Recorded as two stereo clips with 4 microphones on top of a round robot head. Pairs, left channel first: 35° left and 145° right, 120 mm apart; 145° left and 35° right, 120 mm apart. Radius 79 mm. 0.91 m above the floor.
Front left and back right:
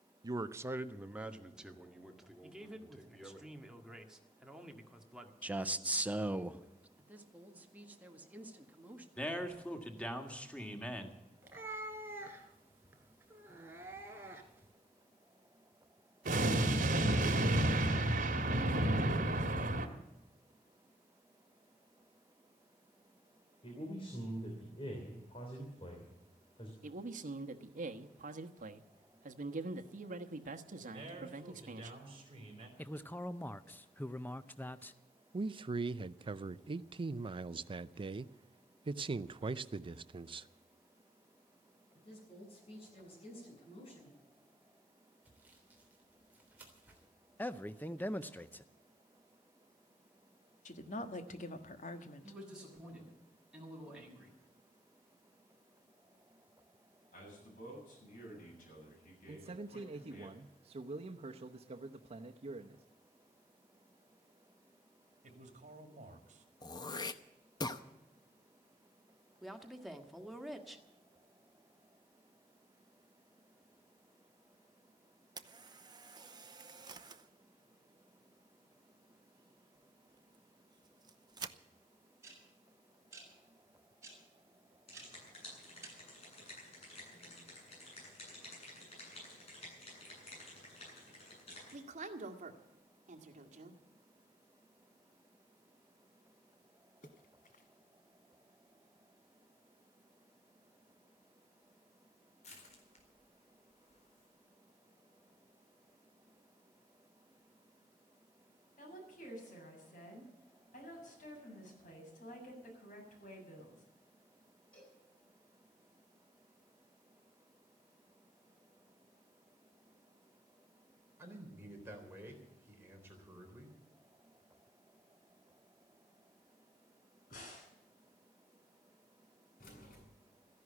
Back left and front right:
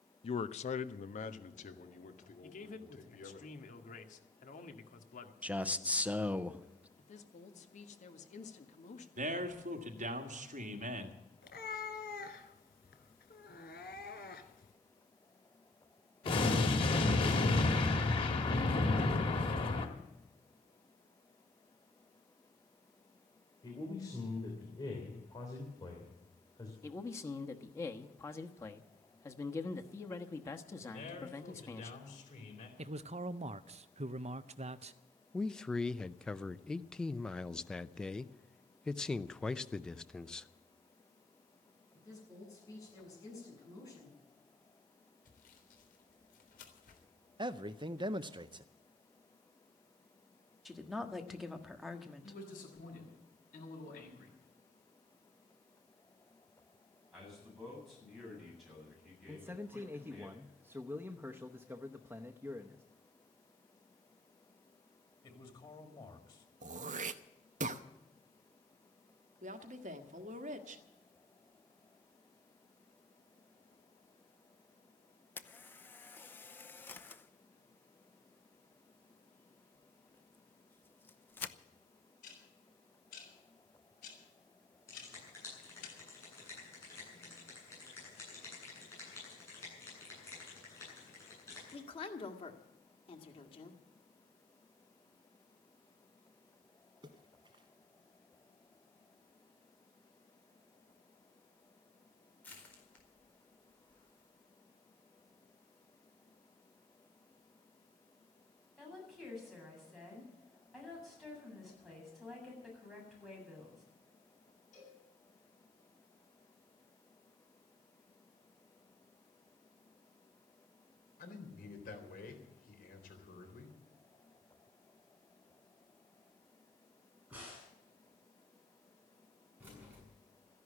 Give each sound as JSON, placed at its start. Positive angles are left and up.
{"t": 0.2, "sound": "a man speaking", "azimuth_deg": 165, "distance_m": 0.7}
{"t": 2.4, "sound": "a man speaking", "azimuth_deg": 130, "distance_m": 1.9}
{"t": 5.4, "sound": "a man speaking", "azimuth_deg": -90, "distance_m": 0.9}
{"t": 7.0, "sound": "a woman speaking", "azimuth_deg": 140, "distance_m": 1.9}
{"t": 9.2, "sound": "a man speaking", "azimuth_deg": -45, "distance_m": 1.8}
{"t": 11.4, "sound": "a cat meowing", "azimuth_deg": 145, "distance_m": 1.5}
{"t": 16.2, "sound": "an explosion", "azimuth_deg": -165, "distance_m": 1.8}
{"t": 23.6, "sound": "a man speaking", "azimuth_deg": 85, "distance_m": 3.0}
{"t": 26.8, "sound": "a man speaking", "azimuth_deg": -150, "distance_m": 1.2}
{"t": 30.9, "sound": "a man speaking", "azimuth_deg": 170, "distance_m": 4.5}
{"t": 32.8, "sound": "a man speaking", "azimuth_deg": -35, "distance_m": 0.5}
{"t": 35.3, "sound": "a man speaking", "azimuth_deg": -135, "distance_m": 0.6}
{"t": 42.0, "sound": "a woman speaking", "azimuth_deg": 80, "distance_m": 8.0}
{"t": 45.2, "sound": "sawing", "azimuth_deg": 140, "distance_m": 3.5}
{"t": 47.4, "sound": "a man speaking", "azimuth_deg": -30, "distance_m": 0.6}
{"t": 50.6, "sound": "a woman speaking", "azimuth_deg": 55, "distance_m": 1.4}
{"t": 52.2, "sound": "a man speaking", "azimuth_deg": 130, "distance_m": 6.5}
{"t": 57.1, "sound": "a man speaking", "azimuth_deg": 55, "distance_m": 8.0}
{"t": 59.3, "sound": "a man speaking", "azimuth_deg": -110, "distance_m": 0.8}
{"t": 65.2, "sound": "a man speaking", "azimuth_deg": -165, "distance_m": 2.5}
{"t": 66.6, "sound": "throat clearing", "azimuth_deg": -20, "distance_m": 0.8}
{"t": 69.4, "sound": "a woman speaking", "azimuth_deg": -55, "distance_m": 1.4}
{"t": 75.4, "sound": "a camera shutter", "azimuth_deg": -155, "distance_m": 1.0}
{"t": 82.2, "sound": "ticking", "azimuth_deg": 145, "distance_m": 6.0}
{"t": 84.9, "sound": "a finger snap", "azimuth_deg": 75, "distance_m": 9.0}
{"t": 91.7, "sound": "a woman speaking", "azimuth_deg": -170, "distance_m": 1.9}
{"t": 97.0, "sound": "a splash", "azimuth_deg": 20, "distance_m": 1.2}
{"t": 102.4, "sound": "crushing", "azimuth_deg": 65, "distance_m": 4.0}
{"t": 108.8, "sound": "a woman speaking", "azimuth_deg": 55, "distance_m": 8.0}
{"t": 114.7, "sound": "a cowbell", "azimuth_deg": 115, "distance_m": 9.5}
{"t": 121.2, "sound": "a man speaking", "azimuth_deg": 145, "distance_m": 4.0}
{"t": 127.3, "sound": "a crack", "azimuth_deg": 45, "distance_m": 8.5}
{"t": 129.6, "sound": "keys jangling", "azimuth_deg": 40, "distance_m": 7.0}